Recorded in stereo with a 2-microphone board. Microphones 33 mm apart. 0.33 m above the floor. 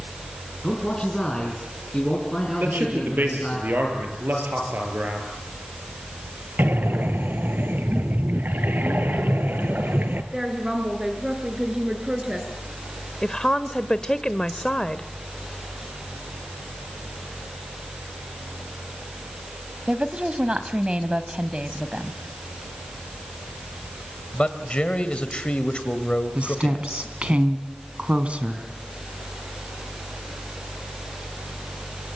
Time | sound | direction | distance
0.6 | a man speaking | 15° left (ahead or behind) | 4.5 m
2.6 | a man speaking | 70° right (ahead or behind) | 6.5 m
6.6 | breathing | 75° right (ahead or behind) | 1.9 m
10.3 | a woman speaking | 20° right (ahead or behind) | 4.5 m
13.2 | a woman speaking | 20° left (ahead or behind) | 0.9 m
19.9 | a woman speaking | 30° right (ahead or behind) | 1.6 m
24.3 | a man speaking | 35° left (ahead or behind) | 1.9 m
26.4 | a woman speaking | 35° right (ahead or behind) | 3 m